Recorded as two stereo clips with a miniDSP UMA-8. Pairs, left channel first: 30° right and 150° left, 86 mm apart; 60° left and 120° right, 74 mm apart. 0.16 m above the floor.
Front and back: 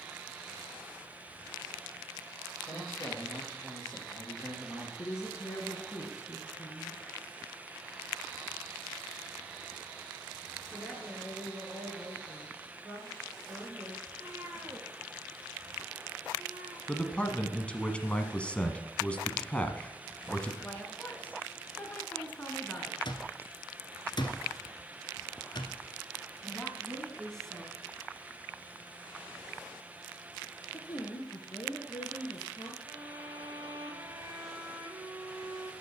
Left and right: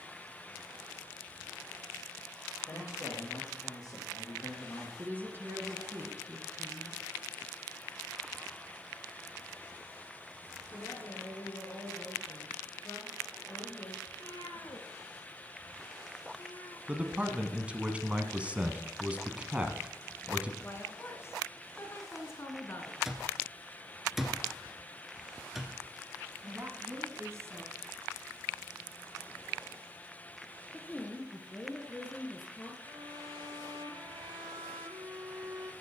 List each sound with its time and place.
2.6 s a man speaking: 35° left, 5.5 m
5.0 s a woman speaking: 70° right, 2 m
10.7 s a woman speaking: 65° left, 3 m
14.1 s a cat meowing: 85° left, 1.7 m
16.9 s a man speaking: 80° right, 1.2 m
20.6 s a woman speaking: 30° left, 1.9 m
23.1 s an alarm clock: 35° right, 1.3 m
26.4 s a woman speaking: 115° right, 1.9 m
30.7 s a woman speaking: straight ahead, 2 m
32.9 s a violin: 135° right, 3 m